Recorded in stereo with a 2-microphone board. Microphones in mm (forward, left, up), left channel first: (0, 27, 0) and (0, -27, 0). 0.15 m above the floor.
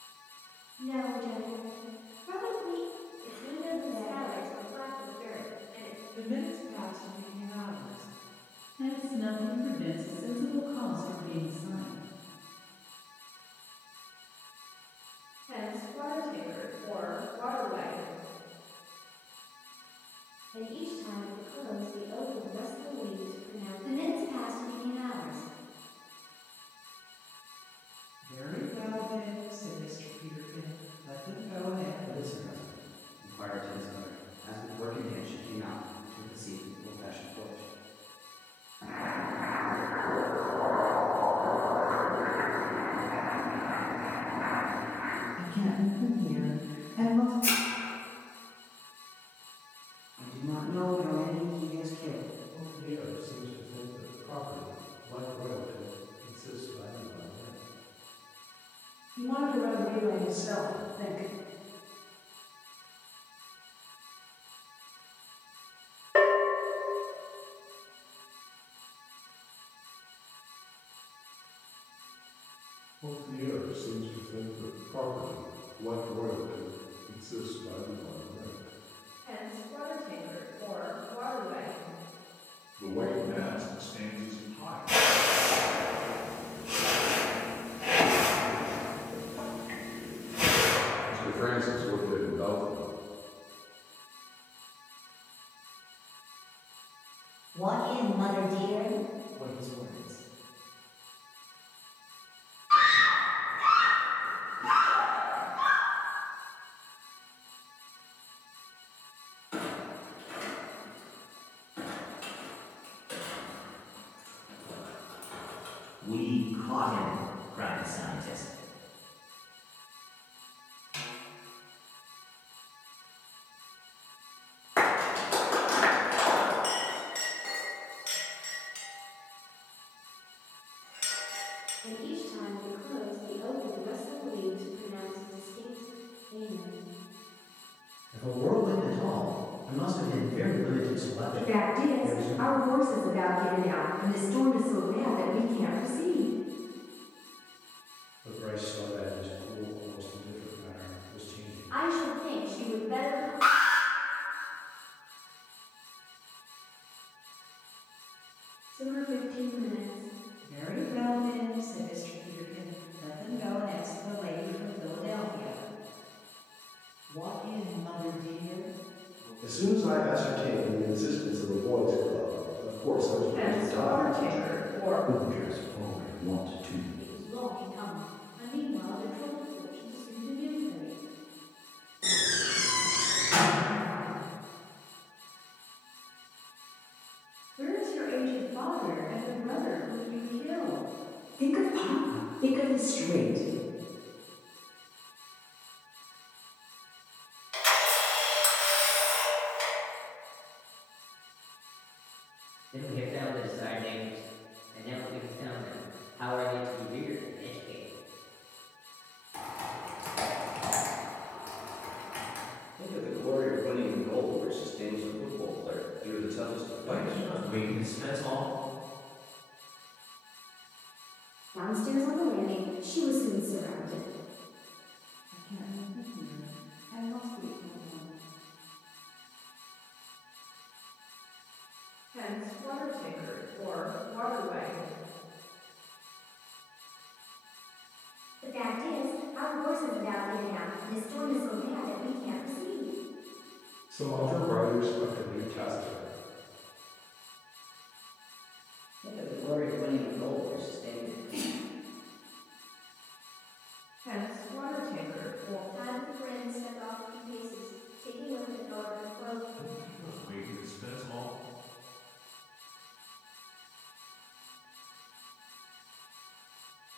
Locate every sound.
0.8 s a woman speaking: 30° right (ahead or behind), 1.4 m; by 4.2 s 45° left (ahead or behind), 1.7 m
3.2 s a woman speaking: centre (ahead or behind), 1.3 m
6.1 s a woman speaking: 30° left (ahead or behind), 1.1 m
8.8 s a woman speaking: 25° left (ahead or behind), 1.5 m
15.5 s a woman speaking: 10° right (ahead or behind), 1.6 m
20.5 s a woman speaking: 40° left (ahead or behind), 1.8 m
23.8 s a woman speaking: 40° right (ahead or behind), 1.4 m
28.2 s a woman speaking: 35° right (ahead or behind), 1.5 m
32.0 s a man speaking: 15° right (ahead or behind), 1.8 m
38.8 s boiling: 20° right (ahead or behind), 0.8 m
45.4 s a woman speaking: 10° left (ahead or behind), 1.8 m
47.4 s a thud: 35° left (ahead or behind), 0.7 m
50.2 s a man speaking: 10° right (ahead or behind), 1.0 m
52.5 s a man speaking: 25° left (ahead or behind), 1.5 m
59.2 s a woman speaking: 5° right (ahead or behind), 2.0 m
66.2 s a bell: 40° right (ahead or behind), 0.9 m
73.0 s a man speaking: 15° right (ahead or behind), 1.9 m
79.2 s a woman speaking: 25° right (ahead or behind), 1.1 m
82.8 s a man speaking: 10° left (ahead or behind), 1.3 m
84.9 s a whoosh: 20° right (ahead or behind), 0.6 m
91.1 s a man speaking: 15° left (ahead or behind), 1.4 m
97.5 s a man speaking: 10° left (ahead or behind), 1.5 m
102.7 s a scream: 15° right (ahead or behind), 1.4 m
109.5 s a clunk: 25° left (ahead or behind), 1.1 m
116.0 s a man speaking: 35° left (ahead or behind), 1.6 m
120.9 s a snare drum: 45° left (ahead or behind), 0.9 m
124.8 s a clap: 45° left (ahead or behind), 1.1 m
126.6 s a clink: 20° left (ahead or behind), 0.6 m
131.8 s a woman speaking: 30° right (ahead or behind), 1.1 m
138.1 s a man speaking: centre (ahead or behind), 1.5 m
141.3 s a woman speaking: 25° left (ahead or behind), 1.1 m
148.2 s a man speaking: 10° right (ahead or behind), 1.6 m
151.7 s a woman speaking: 30° left (ahead or behind), 1.3 m
153.4 s an alarm: 5° left (ahead or behind), 0.7 m
158.7 s a woman speaking: 15° left (ahead or behind), 1.8 m
160.4 s a woman speaking: 25° right (ahead or behind), 1.7 m
167.1 s a man speaking: 20° right (ahead or behind), 1.0 m
169.4 s a man speaking: 20° right (ahead or behind), 1.6 m
173.3 s a woman speaking: 15° left (ahead or behind), 1.7 m
175.1 s a man speaking: 15° left (ahead or behind), 1.8 m
177.0 s a woman speaking: 20° left (ahead or behind), 1.3 m
182.0 s a door slam: 40° right (ahead or behind), 1.0 m
187.6 s a woman speaking: 40° left (ahead or behind), 1.5 m
191.4 s a woman speaking: 30° left (ahead or behind), 1.2 m
197.5 s a camera shutter: 20° left (ahead or behind), 1.8 m
202.7 s a man speaking: 20° left (ahead or behind), 1.6 m
209.3 s typing on a keyboard: 35° right (ahead or behind), 0.5 m
212.8 s a man speaking: 5° right (ahead or behind), 1.6 m
216.9 s a man speaking: centre (ahead or behind), 1.1 m
221.5 s a woman speaking: 25° right (ahead or behind), 1.3 m
225.3 s a woman speaking: 20° right (ahead or behind), 1.2 m
232.1 s a woman speaking: 25° right (ahead or behind), 1.5 m
238.4 s a woman speaking: 5° left (ahead or behind), 1.1 m
243.9 s a man speaking: 35° left (ahead or behind), 1.9 m
249.0 s a man speaking: 35° left (ahead or behind), 2.0 m
251.0 s a sneeze: 15° left (ahead or behind), 1.2 m
254.1 s a woman speaking: 15° left (ahead or behind), 1.2 m
255.7 s a woman speaking: 5° right (ahead or behind), 1.2 m
259.6 s a man speaking: 35° left (ahead or behind), 1.3 m